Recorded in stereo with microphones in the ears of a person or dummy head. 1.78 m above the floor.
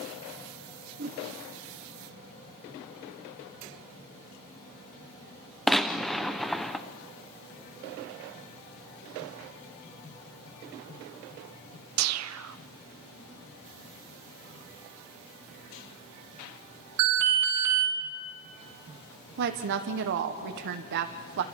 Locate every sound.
1.0 s a whoosh: 50° right (ahead or behind), 2.5 m
5.7 s a gunshot: centre (ahead or behind), 0.8 m
12.0 s a whoosh: 85° right, 0.5 m
17.0 s an alarm: 70° right (ahead or behind), 7.5 m
19.4 s a woman speaking: 50° right (ahead or behind), 0.9 m